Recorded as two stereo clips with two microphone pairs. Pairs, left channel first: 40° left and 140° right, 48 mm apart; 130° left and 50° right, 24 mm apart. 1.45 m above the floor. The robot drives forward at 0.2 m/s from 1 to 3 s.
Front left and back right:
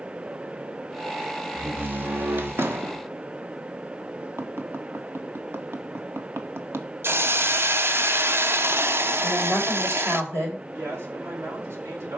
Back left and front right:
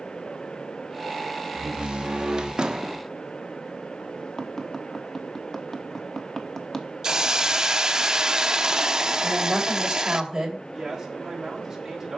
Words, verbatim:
Nothing was childhood. Yes, my mouth is painted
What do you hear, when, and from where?
1.6 s a door slam: 100° right, 0.9 m; by 3.0 s 120° right, 1.0 m
4.4 s tapping: 175° right, 1.1 m
7.0 s a hiss: 120° right, 0.6 m
9.2 s a woman speaking: 130° right, 5.5 m
10.7 s a man speaking: 135° right, 3.5 m